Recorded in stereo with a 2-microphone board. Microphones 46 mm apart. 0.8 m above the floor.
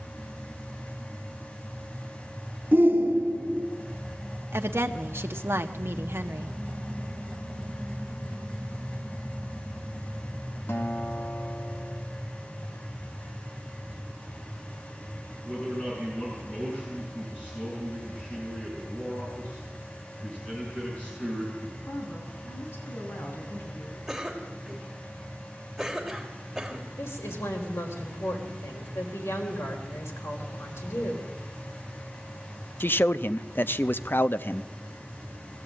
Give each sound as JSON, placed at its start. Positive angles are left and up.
{"t": 2.7, "sound": "a shout", "side_deg": -40, "distance_m": 1.7}
{"t": 4.5, "sound": "a woman speaking", "side_deg": -65, "distance_m": 1.0}
{"t": 10.7, "sound": "a guitar", "side_deg": 60, "distance_m": 1.7}
{"t": 15.4, "sound": "a man speaking", "side_deg": 25, "distance_m": 7.0}
{"t": 21.8, "sound": "a woman speaking", "side_deg": 65, "distance_m": 6.0}
{"t": 24.1, "sound": "a cough", "side_deg": -5, "distance_m": 3.0}
{"t": 27.0, "sound": "a woman speaking", "side_deg": 75, "distance_m": 4.0}
{"t": 32.8, "sound": "a man speaking", "side_deg": 50, "distance_m": 0.7}